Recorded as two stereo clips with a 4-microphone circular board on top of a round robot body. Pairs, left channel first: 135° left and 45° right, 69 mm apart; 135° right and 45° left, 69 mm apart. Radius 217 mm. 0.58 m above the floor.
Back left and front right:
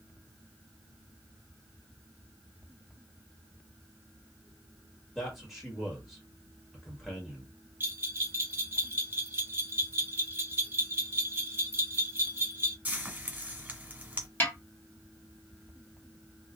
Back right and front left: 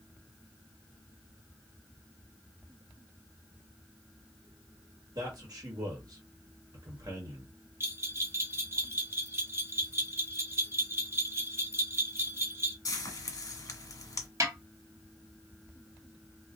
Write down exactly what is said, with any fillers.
That's what she was, a companion.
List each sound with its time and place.
5.2 s a man speaking: 50° left, 1.6 m
7.8 s a bell: straight ahead, 1.0 m
12.8 s frying: 110° right, 1.5 m
14.4 s a snare drum: 75° left, 1.8 m